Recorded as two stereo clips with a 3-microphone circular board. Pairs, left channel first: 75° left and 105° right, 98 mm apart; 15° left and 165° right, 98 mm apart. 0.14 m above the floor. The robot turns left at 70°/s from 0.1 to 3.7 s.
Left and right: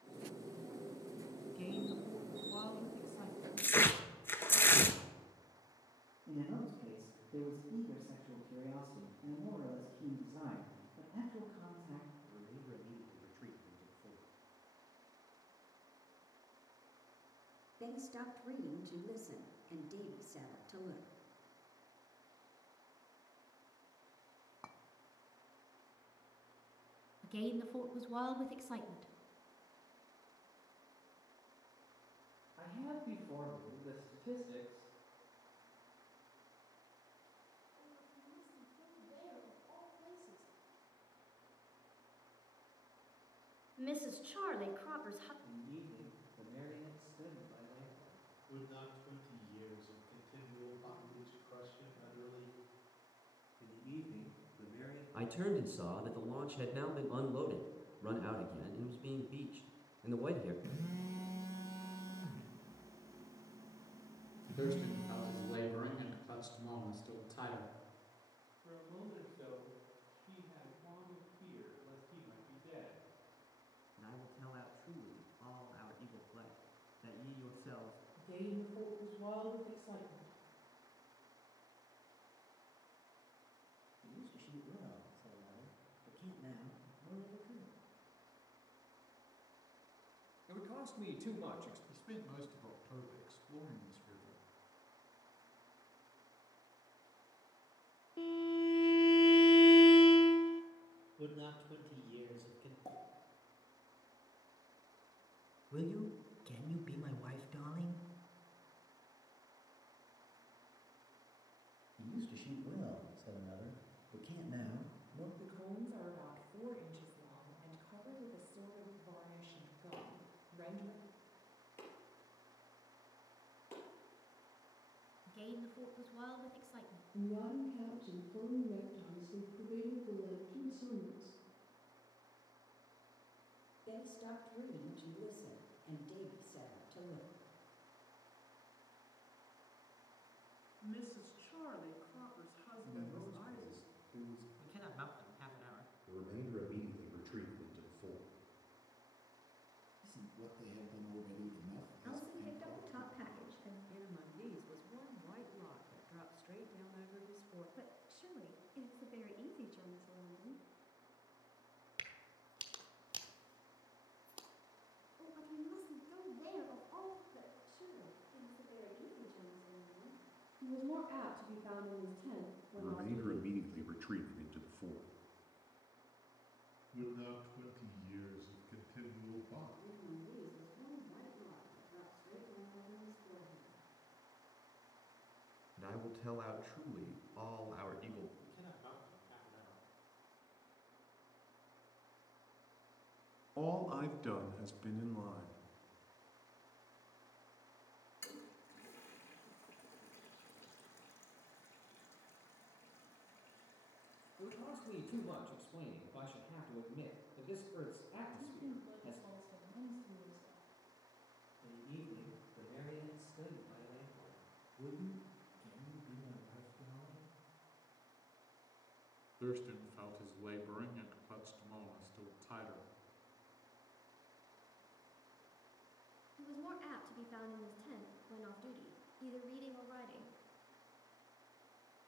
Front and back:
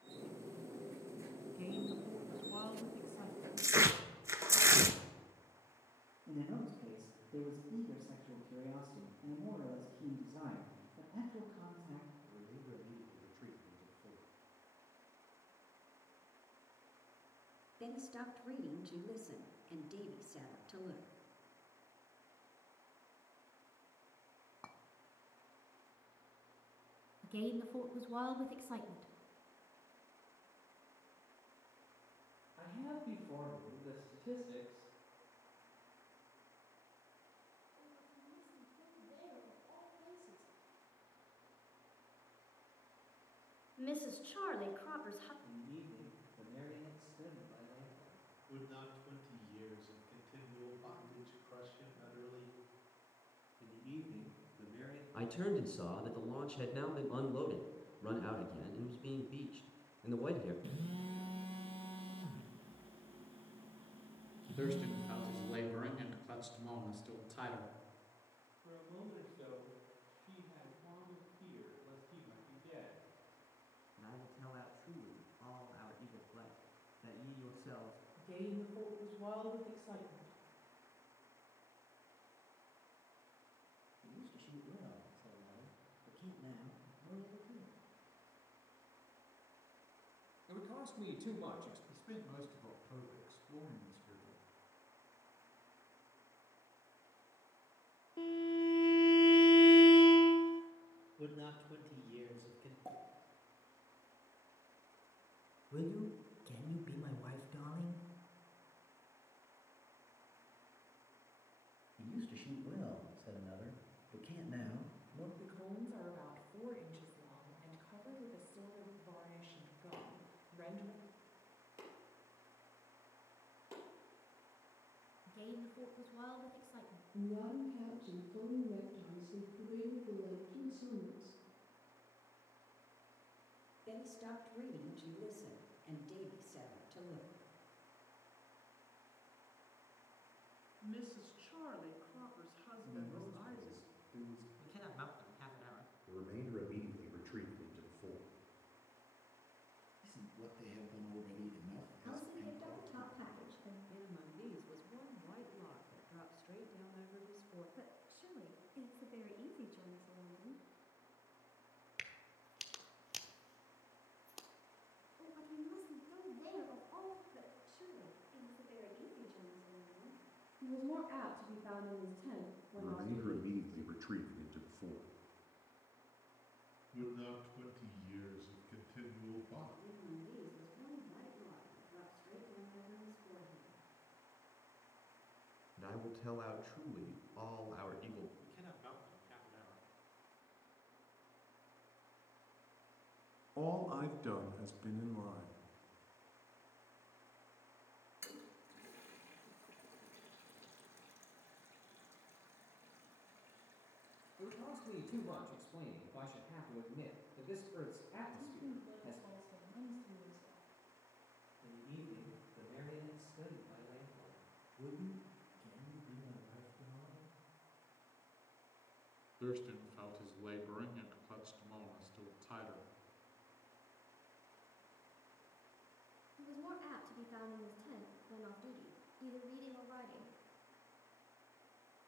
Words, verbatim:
gain the world with excitement. In Enoch's case, there was eager sexual curiosity and a more or less keen desire, but actual contact remained immediately the treatment of form. They stopped reading to listen, and Davy sat up to look. Again, the fort was wild with excitement. I have before me the statistics. Missus Charlie Cropper's hut. In the evening, the marionette stood by lamplight. Would not twenty years of continual bondage crush him utterly? In the evening, the marionette. I turned and saw that the launch had now been unloaded, run out again, and was being beached, and the white hair. Thurston felt his laboring and clutched Mona still tighter. For a moment or so, she had long fear lest he might be dead. And I will tell out truly all our evil play, that ye yourselves gain the fort was wild with excitement. He used to shoot well, said Larry, but can't now, nor ever could. It would cost me too much. He spent most of October exploring this river. Would not twenty years of con- Will you? Can you be my wife, darling? He used to shoot well, said another, but can't now. Nope. The cones are about four inches long and covered with a sort of varnish and gum, rendered. Again, the fort was wild with excitement. The young captain fully recognized and pervaded the lake two summers. They stopped reading to listen, and Davy sat up to look. Missus Charlie Cropper's husband was Isaac. We cannot mount them half an hour. The remainder immediately retreated into the fort. Isn't what they have done already enough? Elsie picked up the top package, and in among these was one white rock that dropped straight down over his fort. But surely it's a very easy journey to London. Oh, but we mustn't go there of all. But surely it's a very easy journey to London. He was more apt to be found in his tent. The remainder immediately retreated into the fort. Will not twenty years of continual bondage. In these was one white rock that dropped straight down over his forehead. And I will tell out truly all our evil. We cannot mount them half an hour. All I've done has been in line. It would cost me too much explaining if I should have to admit that this Earth's atmosphere has... In the evening, the marionette stood by lamplight. Would you? Can you be my wife, darling? Thurston felt his laboring and clutched Mona still tighter. He was more apt to be found in his tent when off duty, either reading or writing.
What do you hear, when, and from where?
1.5 s a woman speaking: 165° left, 1.3 m; by 3.5 s 25° left, 1.3 m
3.6 s tearing paper: 145° left, 0.5 m; by 5.0 s 135° left, 0.5 m
6.3 s a man speaking: 135° right, 4 m
12.3 s a man speaking: 160° right, 1.6 m
17.8 s a woman speaking: 90° right, 1.3 m
24.6 s a clink: 40° right, 0.6 m
27.2 s a woman speaking: 175° left, 1.1 m
32.6 s a man speaking: 145° right, 4.5 m
37.8 s a woman speaking: 155° right, 5 m
43.8 s a woman speaking: 45° right, 1.1 m
45.4 s a man speaking: 135° right, 4 m
48.5 s a man speaking: 110° left, 5 m
53.6 s a man speaking: 115° left, 1.8 m
55.1 s a man speaking: 50° right, 1.1 m
60.6 s a phone buzzing: 160° right, 0.7 m
64.6 s a man speaking: 105° left, 2.5 m
68.6 s a man speaking: 150° right, 4.5 m
74.0 s a man speaking: 40° left, 1.8 m
78.2 s a woman speaking: 100° left, 5 m
84.0 s a man speaking: 165° right, 2.5 m
90.5 s a man speaking: 145° right, 2 m
91.9 s a man speaking: straight ahead, 1.5 m
98.2 s a violin: 50° left, 0.6 m
101.2 s a man speaking: 105° right, 3 m
102.8 s a pop: 125° left, 3.5 m
105.7 s a man speaking: 5° left, 1.1 m
112.0 s a man speaking: 90° right, 2.5 m
115.4 s a woman speaking: 90° right, 2 m
119.9 s chopping: 140° left, 4 m
125.3 s a woman speaking: 15° right, 1.2 m
127.1 s a woman speaking: straight behind, 3 m
133.9 s a woman speaking: 105° left, 3.5 m
140.8 s a woman speaking: 125° left, 1.9 m
142.8 s a man speaking: 120° right, 3 m
144.6 s a man speaking: 55° right, 1.5 m
146.1 s a man speaking: 105° right, 3 m
150.0 s a man speaking: 85° right, 3 m
152.0 s a woman speaking: straight behind, 2.5 m
153.9 s a woman speaking: 45° right, 1.1 m
157.8 s a woman speaking: 165° right, 1.0 m
162.0 s a crack: 75° right, 0.9 m
165.2 s a woman speaking: 135° right, 1.3 m
167.3 s a woman speaking: 110° left, 4 m
170.6 s a woman speaking: 110° right, 1.6 m
172.8 s a man speaking: 155° right, 1.3 m
176.9 s a man speaking: 75° right, 1.8 m
179.8 s a woman speaking: 105° left, 2.0 m
185.8 s a man speaking: 50° right, 1.2 m
188.4 s a man speaking: 100° left, 2.5 m
193.6 s a man speaking: straight behind, 1.1 m
198.2 s a toilet flushing: 135° left, 1.0 m
204.4 s a man speaking: 75° left, 3 m
208.2 s a woman speaking: 130° right, 2 m
211.6 s a man speaking: 140° left, 4.5 m
214.8 s a man speaking: 170° right, 2.5 m
219.4 s a man speaking: 100° right, 1.2 m
226.4 s a woman speaking: 160° left, 1.9 m